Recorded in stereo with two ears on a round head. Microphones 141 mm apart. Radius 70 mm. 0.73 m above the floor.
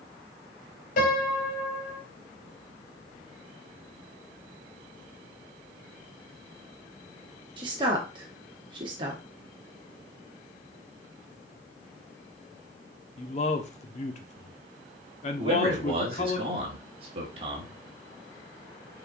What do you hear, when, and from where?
1.0 s a piano: 55° left (ahead or behind), 2.5 m
7.6 s a woman speaking: 30° right (ahead or behind), 1.2 m
13.2 s a man speaking: 45° left (ahead or behind), 1.2 m
15.4 s a man speaking: 35° right (ahead or behind), 1.9 m